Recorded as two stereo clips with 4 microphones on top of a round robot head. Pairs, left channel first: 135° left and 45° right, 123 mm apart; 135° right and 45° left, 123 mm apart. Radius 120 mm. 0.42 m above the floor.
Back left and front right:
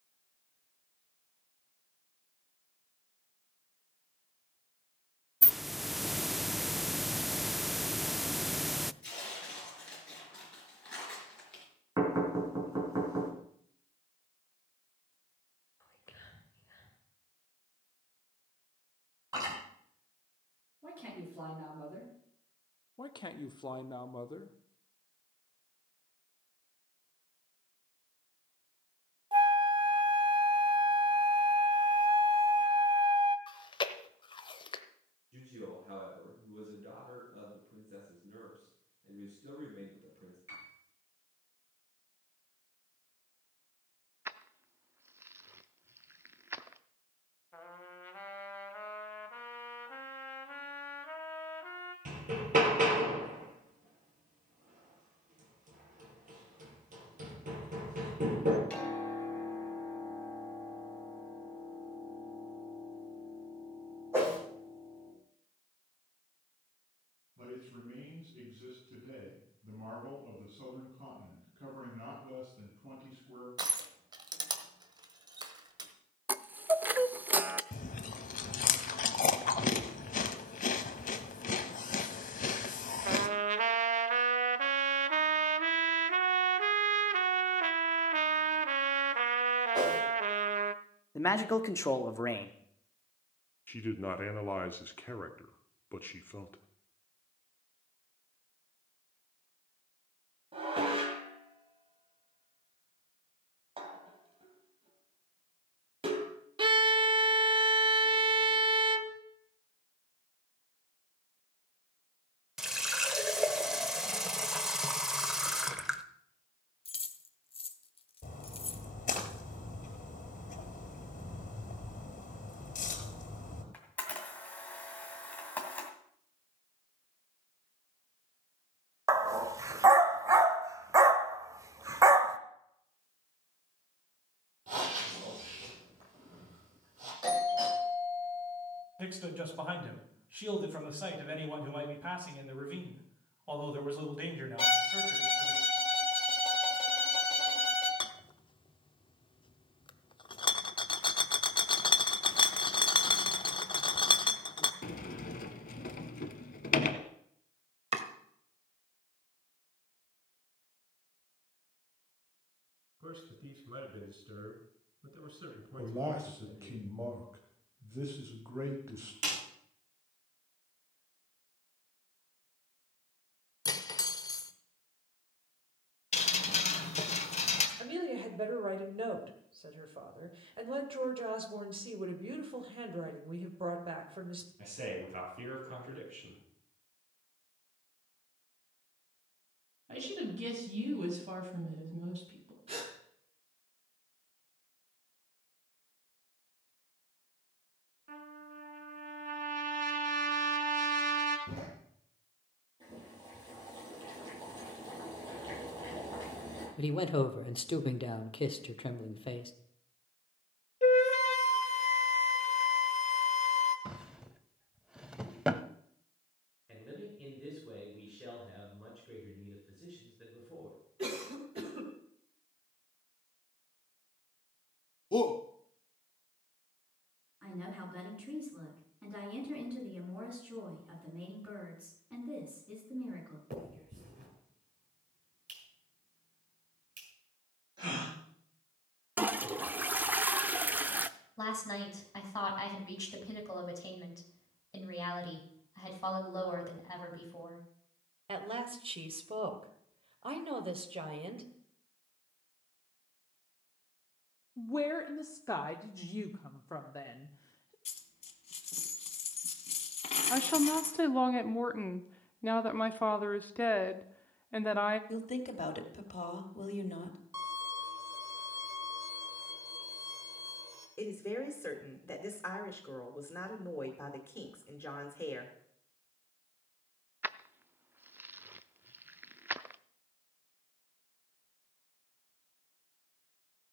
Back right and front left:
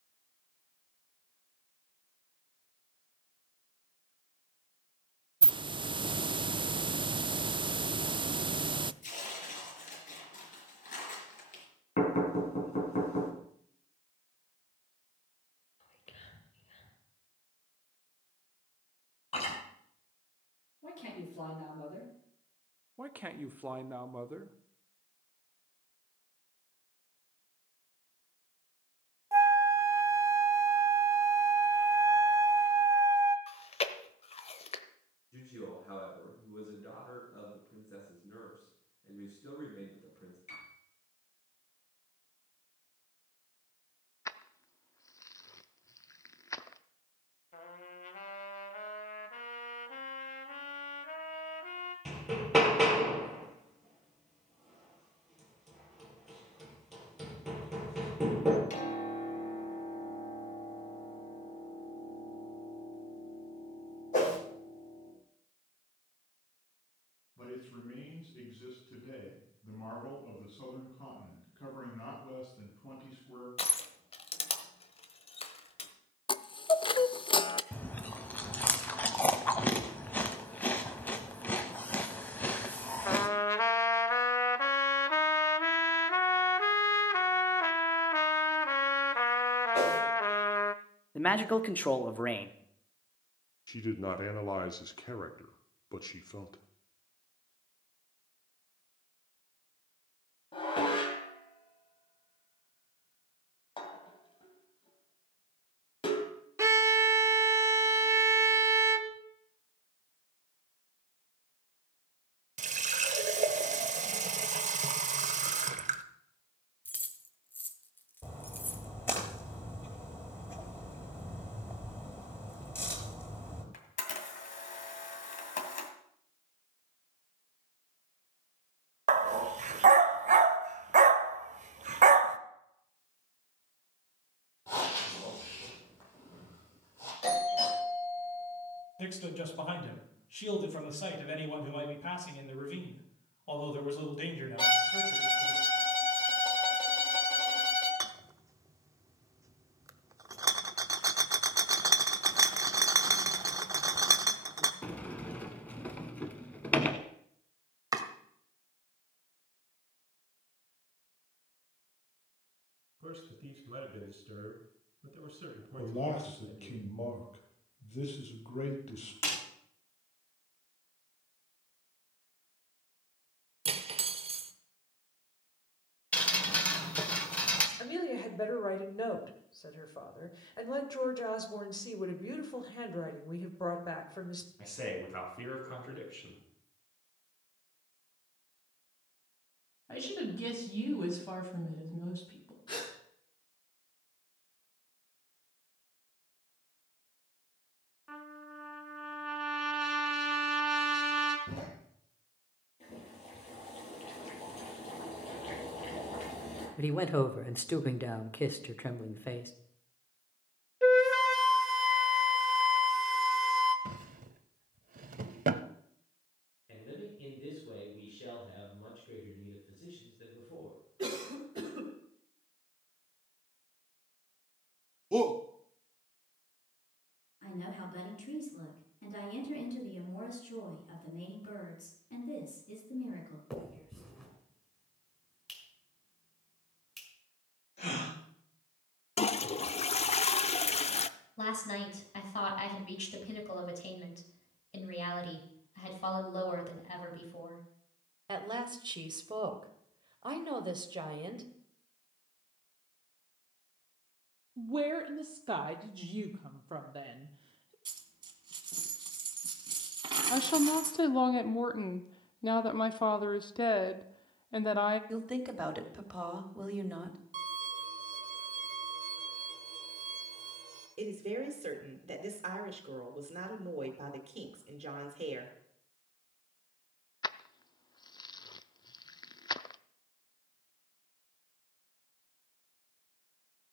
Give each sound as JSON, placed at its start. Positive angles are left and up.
{"t": 5.4, "sound": "a hiss", "azimuth_deg": 45, "distance_m": 0.5}
{"t": 9.0, "sound": "tearing paper", "azimuth_deg": -140, "distance_m": 4.0}
{"t": 12.0, "sound": "knocking", "azimuth_deg": -110, "distance_m": 5.0}
{"t": 15.8, "sound": "whispering", "azimuth_deg": -160, "distance_m": 1.9}
{"t": 19.3, "sound": "chewing", "azimuth_deg": -105, "distance_m": 4.0}
{"t": 20.8, "sound": "a man speaking", "azimuth_deg": -115, "distance_m": 9.5}
{"t": 23.0, "sound": "a man speaking", "azimuth_deg": 115, "distance_m": 0.9}
{"t": 29.3, "sound": "a flute", "azimuth_deg": -15, "distance_m": 1.4}
{"t": 33.5, "sound": "chewing", "azimuth_deg": -175, "distance_m": 0.8}
{"t": 35.3, "sound": "a man speaking", "azimuth_deg": -70, "distance_m": 6.0}
{"t": 40.5, "sound": "a piano", "azimuth_deg": -115, "distance_m": 7.5}
{"t": 44.2, "sound": "keys jangling", "azimuth_deg": -95, "distance_m": 0.7}
{"t": 47.5, "sound": "a trumpet", "azimuth_deg": -150, "distance_m": 1.5}
{"t": 52.0, "sound": "hammering", "azimuth_deg": -50, "distance_m": 4.5}
{"t": 58.7, "sound": "a piano", "azimuth_deg": -145, "distance_m": 4.5}
{"t": 64.1, "sound": "a whoosh", "azimuth_deg": -115, "distance_m": 6.5}
{"t": 67.4, "sound": "a man speaking", "azimuth_deg": -85, "distance_m": 6.0}
{"t": 73.6, "sound": "crushing", "azimuth_deg": -100, "distance_m": 1.5}
{"t": 76.3, "sound": "a chime", "azimuth_deg": -115, "distance_m": 0.6}
{"t": 77.7, "sound": "chewing", "azimuth_deg": 145, "distance_m": 0.8}
{"t": 83.0, "sound": "a trumpet", "azimuth_deg": -65, "distance_m": 0.5}
{"t": 89.7, "sound": "a whoosh", "azimuth_deg": -100, "distance_m": 6.0}
{"t": 91.2, "sound": "a man speaking", "azimuth_deg": 165, "distance_m": 1.3}
{"t": 93.7, "sound": "a man speaking", "azimuth_deg": -160, "distance_m": 1.1}
{"t": 100.5, "sound": "dishes clattering", "azimuth_deg": -90, "distance_m": 2.5}
{"t": 106.6, "sound": "a violin", "azimuth_deg": -15, "distance_m": 0.9}
{"t": 112.6, "sound": "a running tap", "azimuth_deg": 40, "distance_m": 1.1}
{"t": 116.8, "sound": "keys jangling", "azimuth_deg": 155, "distance_m": 1.2}
{"t": 118.2, "sound": "a splash", "azimuth_deg": 150, "distance_m": 3.5}
{"t": 123.7, "sound": "a camera shutter", "azimuth_deg": -145, "distance_m": 2.0}
{"t": 129.1, "sound": "a dog barking", "azimuth_deg": 20, "distance_m": 0.7}
{"t": 134.7, "sound": "breathing", "azimuth_deg": -65, "distance_m": 7.5}
{"t": 137.2, "sound": "a doorbell", "azimuth_deg": -105, "distance_m": 7.5}
{"t": 139.0, "sound": "a man speaking", "azimuth_deg": -120, "distance_m": 4.0}
{"t": 144.6, "sound": "a violin", "azimuth_deg": 180, "distance_m": 3.5}
{"t": 148.0, "sound": "a rattle", "azimuth_deg": 100, "distance_m": 0.9}
{"t": 154.8, "sound": "a sliding door", "azimuth_deg": 145, "distance_m": 0.8}
{"t": 157.9, "sound": "chopping", "azimuth_deg": -15, "distance_m": 1.6}
{"t": 163.0, "sound": "a man speaking", "azimuth_deg": 5, "distance_m": 5.0}
{"t": 165.8, "sound": "a man speaking", "azimuth_deg": -110, "distance_m": 2.5}
{"t": 169.2, "sound": "a snare drum", "azimuth_deg": -65, "distance_m": 7.0}
{"t": 173.7, "sound": "cutlery clinking", "azimuth_deg": 80, "distance_m": 1.0}
{"t": 176.1, "sound": "dripping", "azimuth_deg": 145, "distance_m": 1.7}
{"t": 177.8, "sound": "a woman speaking", "azimuth_deg": -85, "distance_m": 2.5}
{"t": 184.6, "sound": "a man speaking", "azimuth_deg": -75, "distance_m": 5.5}
{"t": 189.9, "sound": "a woman speaking", "azimuth_deg": -70, "distance_m": 3.5}
{"t": 192.7, "sound": "a gasp", "azimuth_deg": -85, "distance_m": 5.5}
{"t": 198.1, "sound": "a trumpet", "azimuth_deg": -40, "distance_m": 2.0}
{"t": 201.5, "sound": "a door slam", "azimuth_deg": -85, "distance_m": 6.0}
{"t": 202.8, "sound": "boiling", "azimuth_deg": -100, "distance_m": 8.5}
{"t": 206.8, "sound": "a man speaking", "azimuth_deg": 155, "distance_m": 1.5}
{"t": 210.8, "sound": "a flute", "azimuth_deg": 130, "distance_m": 2.0}
{"t": 213.8, "sound": "a drawer", "azimuth_deg": 40, "distance_m": 0.6}
{"t": 216.7, "sound": "a man speaking", "azimuth_deg": -130, "distance_m": 6.5}
{"t": 221.0, "sound": "a cough", "azimuth_deg": -5, "distance_m": 3.5}
{"t": 225.1, "sound": "a shout", "azimuth_deg": 125, "distance_m": 1.0}
{"t": 227.4, "sound": "a woman speaking", "azimuth_deg": -125, "distance_m": 7.0}
{"t": 233.5, "sound": "a finger snap", "azimuth_deg": -50, "distance_m": 5.5}
{"t": 237.8, "sound": "a gasp", "azimuth_deg": -100, "distance_m": 6.5}
{"t": 239.2, "sound": "a toilet flushing", "azimuth_deg": -120, "distance_m": 0.6}
{"t": 241.4, "sound": "a woman speaking", "azimuth_deg": -160, "distance_m": 4.0}
{"t": 248.3, "sound": "a woman speaking", "azimuth_deg": -5, "distance_m": 1.9}
{"t": 254.6, "sound": "a woman speaking", "azimuth_deg": 75, "distance_m": 1.0}
{"t": 257.9, "sound": "a dropped coin", "azimuth_deg": 100, "distance_m": 1.3}
{"t": 260.3, "sound": "a woman speaking", "azimuth_deg": -155, "distance_m": 0.9}
{"t": 265.1, "sound": "a woman speaking", "azimuth_deg": 125, "distance_m": 2.0}
{"t": 267.3, "sound": "a violin", "azimuth_deg": 25, "distance_m": 2.5}
{"t": 271.0, "sound": "a woman speaking", "azimuth_deg": 65, "distance_m": 1.8}
{"t": 277.2, "sound": "keys jangling", "azimuth_deg": -110, "distance_m": 0.5}